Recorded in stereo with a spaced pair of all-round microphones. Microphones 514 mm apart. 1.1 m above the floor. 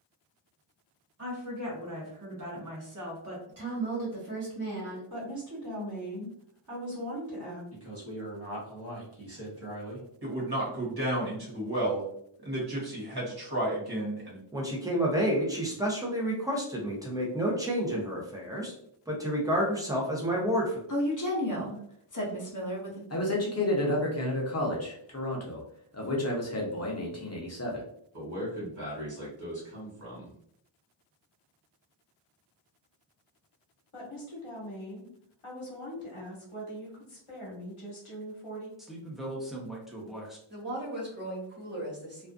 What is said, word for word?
I forget what I've heard about it myself, but... Tom molded the first man on... But Mister Dalmain, I was wanting to add... Because we are not alike, he said dryly. It would not go down into the well, and the gypsy had to try again and... When she came of age, she specially requested me to make no change in her affairs, but to regard herself as my ward for... Oh, Eugenio, said Miss Miller with... I was educated at Upper Canada College, Toronto, of which I was head boy in eighteen eighty-seven. But where could batteries like those come from? But Mister Dalmain, I was wanting to ask whether you could spare me just during forty... Sleep envelops him white to a black... The water was growing cooler as the sea...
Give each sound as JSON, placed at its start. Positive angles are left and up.
{"t": 1.2, "sound": "a woman speaking", "side_deg": -30, "distance_m": 1.1}
{"t": 3.5, "sound": "a woman speaking", "side_deg": -40, "distance_m": 1.2}
{"t": 5.1, "sound": "a woman speaking", "side_deg": -35, "distance_m": 1.1}
{"t": 7.7, "sound": "a man speaking", "side_deg": -25, "distance_m": 1.1}
{"t": 10.2, "sound": "a man speaking", "side_deg": -45, "distance_m": 1.1}
{"t": 14.5, "sound": "a man speaking", "side_deg": -5, "distance_m": 0.6}
{"t": 20.9, "sound": "a woman speaking", "side_deg": 35, "distance_m": 0.7}
{"t": 23.1, "sound": "a man speaking", "side_deg": 30, "distance_m": 0.6}
{"t": 28.1, "sound": "a man speaking", "side_deg": -30, "distance_m": 1.3}
{"t": 33.9, "sound": "a woman speaking", "side_deg": 70, "distance_m": 0.9}
{"t": 38.8, "sound": "a man speaking", "side_deg": 0, "distance_m": 0.7}
{"t": 40.5, "sound": "a woman speaking", "side_deg": -20, "distance_m": 1.2}